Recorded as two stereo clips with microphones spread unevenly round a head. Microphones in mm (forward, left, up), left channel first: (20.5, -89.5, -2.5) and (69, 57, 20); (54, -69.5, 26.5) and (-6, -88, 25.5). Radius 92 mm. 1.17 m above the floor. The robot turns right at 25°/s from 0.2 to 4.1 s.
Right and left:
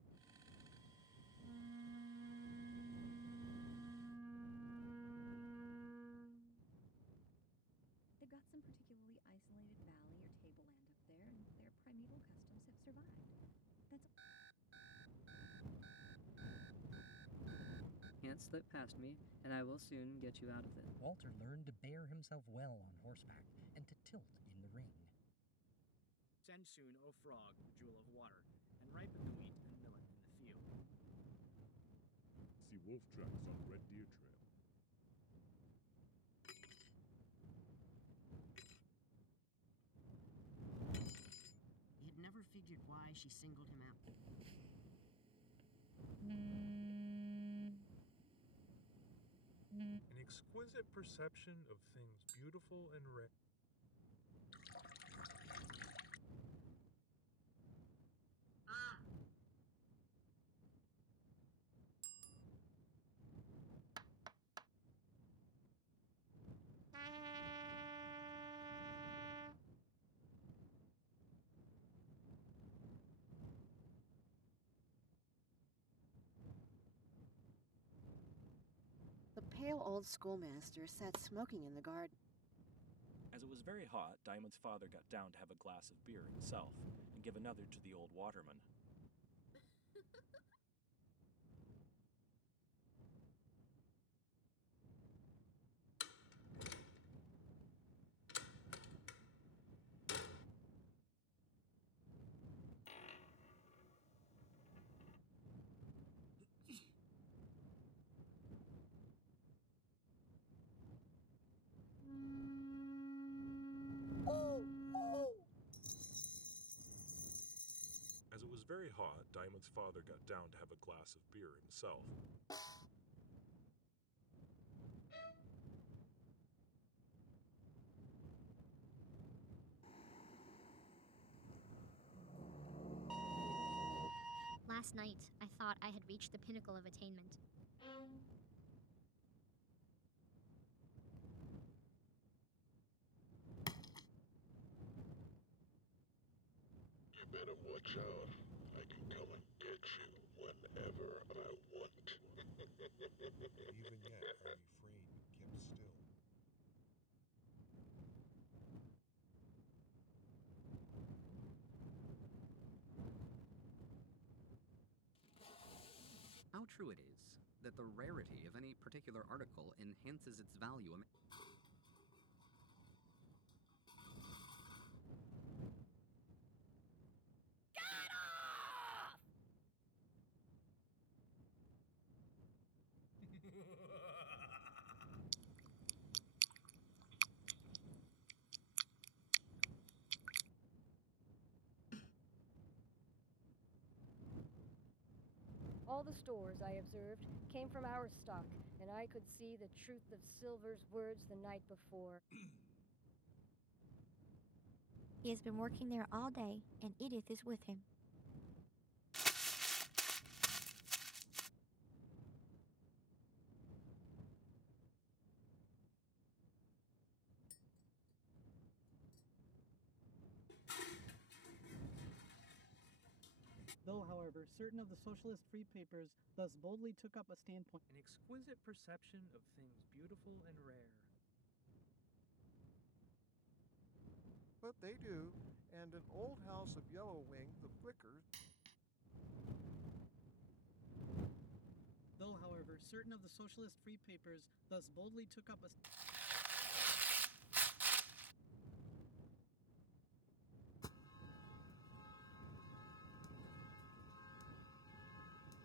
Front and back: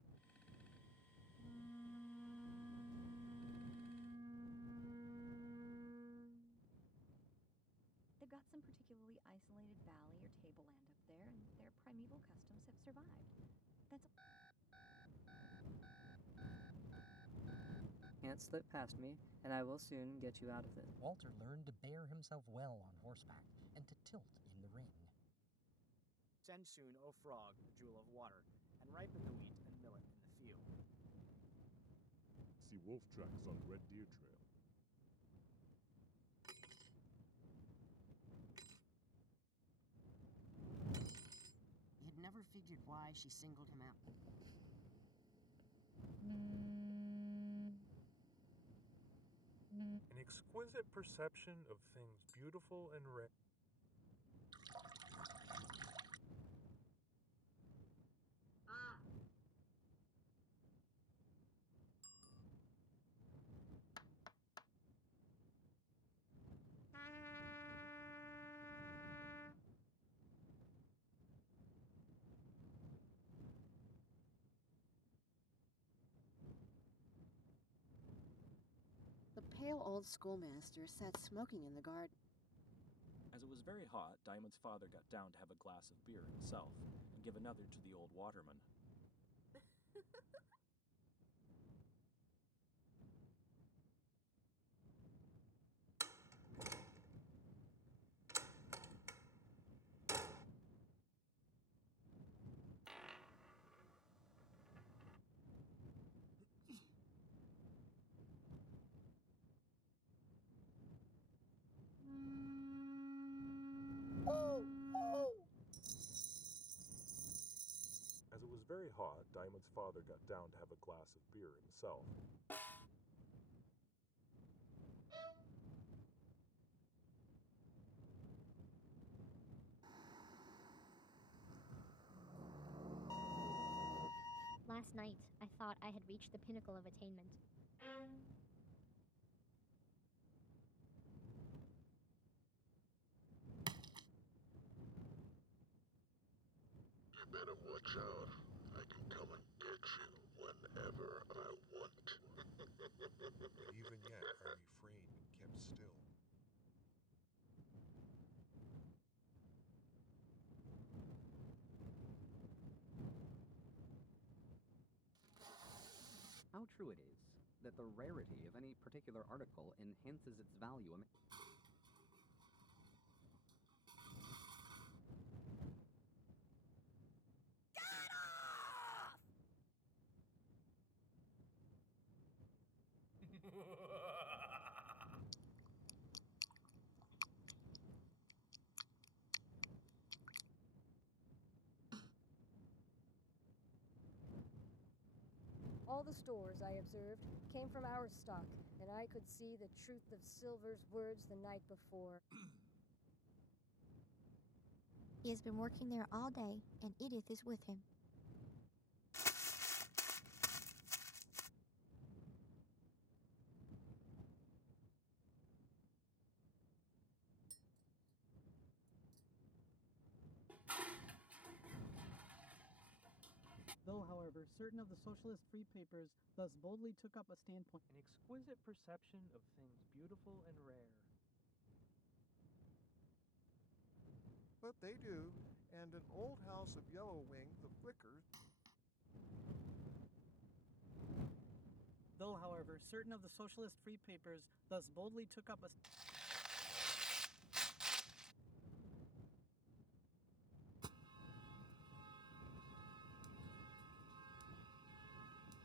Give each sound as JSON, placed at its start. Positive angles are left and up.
{"t": 1.4, "sound": "a flute", "azimuth_deg": 85}
{"t": 8.2, "sound": "a woman speaking", "azimuth_deg": -85}
{"t": 14.2, "sound": "an alarm clock", "azimuth_deg": 105}
{"t": 18.2, "sound": "a man speaking", "azimuth_deg": -125}
{"t": 21.0, "sound": "a man speaking", "azimuth_deg": -160}
{"t": 26.4, "sound": "a man speaking", "azimuth_deg": -135}
{"t": 32.6, "sound": "a man speaking", "azimuth_deg": -135}
{"t": 36.4, "sound": "cutlery clinking", "azimuth_deg": -145}
{"t": 42.0, "sound": "a man speaking", "azimuth_deg": -135}
{"t": 44.0, "sound": "a phone buzzing", "azimuth_deg": 135}
{"t": 50.1, "sound": "a man speaking", "azimuth_deg": -110}
{"t": 52.3, "sound": "tapping", "azimuth_deg": 90}
{"t": 54.5, "sound": "a running tap", "azimuth_deg": -160}
{"t": 58.7, "sound": "a scream", "azimuth_deg": 100}
{"t": 62.0, "sound": "a bicycle bell", "azimuth_deg": 120}
{"t": 64.0, "sound": "knocking", "azimuth_deg": 10}
{"t": 66.9, "sound": "a trumpet", "azimuth_deg": 40}
{"t": 79.4, "sound": "a woman speaking", "azimuth_deg": 0}
{"t": 81.1, "sound": "chopping", "azimuth_deg": 10}
{"t": 83.3, "sound": "a man speaking", "azimuth_deg": 30}
{"t": 89.5, "sound": "a giggle", "azimuth_deg": -110}
{"t": 96.0, "sound": "a door slam", "azimuth_deg": -120}
{"t": 102.8, "sound": "a dropped coin", "azimuth_deg": -85}
{"t": 106.4, "sound": "a sneeze", "azimuth_deg": 140}
{"t": 112.0, "sound": "a flute", "azimuth_deg": 180}
{"t": 114.3, "sound": "a bird", "azimuth_deg": -50}
{"t": 115.7, "sound": "a rattle", "azimuth_deg": 165}
{"t": 118.3, "sound": "a man speaking", "azimuth_deg": 85}
{"t": 122.5, "sound": "a snare drum", "azimuth_deg": -40}
{"t": 125.1, "sound": "a violin", "azimuth_deg": -155}
{"t": 129.8, "sound": "singing", "azimuth_deg": -175}
{"t": 133.1, "sound": "a violin", "azimuth_deg": -15}
{"t": 134.7, "sound": "a woman speaking", "azimuth_deg": 95}
{"t": 137.8, "sound": "a violin", "azimuth_deg": -45}
{"t": 143.7, "sound": "a splash", "azimuth_deg": 180}
{"t": 147.1, "sound": "laughter", "azimuth_deg": -170}
{"t": 153.6, "sound": "a man speaking", "azimuth_deg": -65}
{"t": 165.2, "sound": "tape being pulled", "azimuth_deg": -165}
{"t": 166.5, "sound": "a man speaking", "azimuth_deg": 95}
{"t": 171.1, "sound": "dishes clattering", "azimuth_deg": 180}
{"t": 177.7, "sound": "a shout", "azimuth_deg": -15}
{"t": 183.2, "sound": "laughter", "azimuth_deg": -95}
{"t": 185.3, "sound": "a splash", "azimuth_deg": 85}
{"t": 191.9, "sound": "a snare drum", "azimuth_deg": -165}
{"t": 195.9, "sound": "a woman speaking", "azimuth_deg": -15}
{"t": 202.3, "sound": "throat clearing", "azimuth_deg": -170}
{"t": 205.2, "sound": "a woman speaking", "azimuth_deg": -10}
{"t": 209.1, "sound": "crumpling", "azimuth_deg": -15}
{"t": 217.5, "sound": "tapping", "azimuth_deg": -160}
{"t": 220.5, "sound": "dishes clattering", "azimuth_deg": -95}
{"t": 223.8, "sound": "a man speaking", "azimuth_deg": 25}
{"t": 227.9, "sound": "a man speaking", "azimuth_deg": 115}
{"t": 234.6, "sound": "a man speaking", "azimuth_deg": -10}
{"t": 238.3, "sound": "a dropped coin", "azimuth_deg": 125}
{"t": 242.2, "sound": "a man speaking", "azimuth_deg": -110}
{"t": 245.8, "sound": "tearing paper", "azimuth_deg": 120}
{"t": 250.8, "sound": "an alarm", "azimuth_deg": 180}